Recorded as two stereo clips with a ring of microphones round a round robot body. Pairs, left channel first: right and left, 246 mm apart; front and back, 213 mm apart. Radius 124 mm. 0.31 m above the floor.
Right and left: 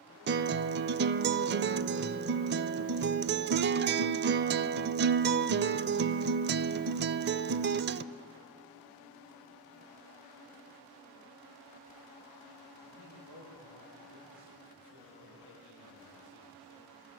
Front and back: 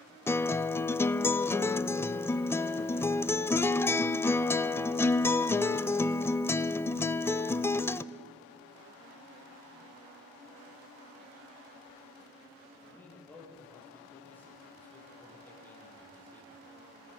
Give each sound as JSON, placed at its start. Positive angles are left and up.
{"t": 0.3, "sound": "a guitar", "azimuth_deg": 75, "distance_m": 0.5}
{"t": 12.9, "sound": "a man speaking", "azimuth_deg": 80, "distance_m": 9.0}